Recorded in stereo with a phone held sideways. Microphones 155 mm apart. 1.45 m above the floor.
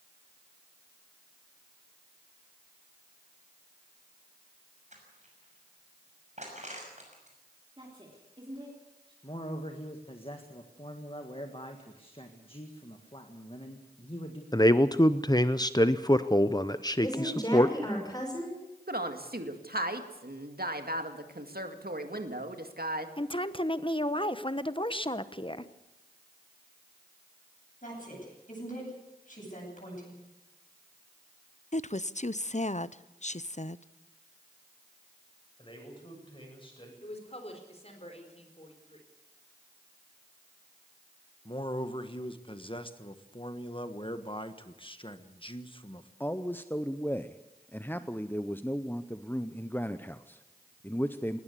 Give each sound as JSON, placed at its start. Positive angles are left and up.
{"t": 4.9, "sound": "crushing", "side_deg": -50, "distance_m": 6.0}
{"t": 7.8, "sound": "a woman speaking", "side_deg": -35, "distance_m": 3.5}
{"t": 9.2, "sound": "a man speaking", "side_deg": 35, "distance_m": 1.7}
{"t": 14.5, "sound": "a man speaking", "side_deg": 25, "distance_m": 0.6}
{"t": 17.0, "sound": "a woman speaking", "side_deg": 25, "distance_m": 6.0}
{"t": 18.9, "sound": "a woman speaking", "side_deg": -80, "distance_m": 2.0}
{"t": 23.2, "sound": "a woman speaking", "side_deg": 35, "distance_m": 0.9}
{"t": 27.8, "sound": "a woman speaking", "side_deg": 55, "distance_m": 10.0}
{"t": 31.7, "sound": "a woman speaking", "side_deg": 50, "distance_m": 0.6}
{"t": 35.6, "sound": "a man speaking", "side_deg": 35, "distance_m": 8.0}
{"t": 37.0, "sound": "a woman speaking", "side_deg": 40, "distance_m": 4.5}
{"t": 41.5, "sound": "a man speaking", "side_deg": 35, "distance_m": 1.4}
{"t": 46.2, "sound": "a man speaking", "side_deg": 15, "distance_m": 0.7}